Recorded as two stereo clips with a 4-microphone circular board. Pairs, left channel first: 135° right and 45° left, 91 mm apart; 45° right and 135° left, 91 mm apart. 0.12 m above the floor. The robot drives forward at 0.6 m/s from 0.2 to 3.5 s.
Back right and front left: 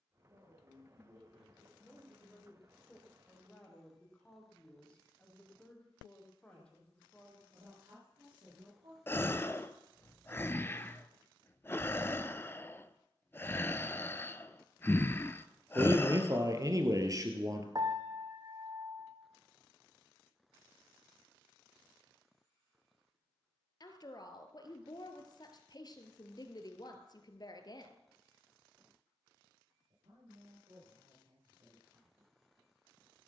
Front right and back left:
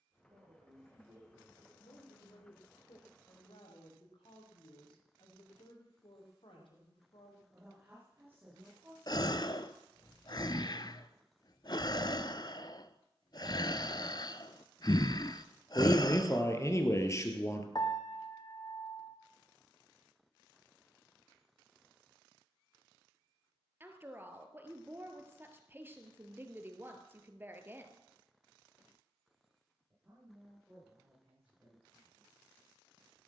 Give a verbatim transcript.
Well, okay, we can go for instance. Notice another tip unravel the cogwheel of the third floor front of the frog house. William Nephi, anyway, should want. After all, what you bore with such patience and dignity once, you can bear again.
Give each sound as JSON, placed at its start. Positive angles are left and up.
{"t": 0.3, "sound": "a man speaking", "azimuth_deg": 80, "distance_m": 8.0}
{"t": 1.8, "sound": "a woman speaking", "azimuth_deg": -45, "distance_m": 6.0}
{"t": 7.5, "sound": "a woman speaking", "azimuth_deg": 70, "distance_m": 7.0}
{"t": 9.1, "sound": "a gasp", "azimuth_deg": -75, "distance_m": 0.6}
{"t": 15.8, "sound": "a man speaking", "azimuth_deg": 5, "distance_m": 2.5}
{"t": 17.8, "sound": "a piano", "azimuth_deg": 0, "distance_m": 1.7}
{"t": 23.8, "sound": "a woman speaking", "azimuth_deg": -165, "distance_m": 2.0}
{"t": 29.9, "sound": "a man speaking", "azimuth_deg": 55, "distance_m": 9.5}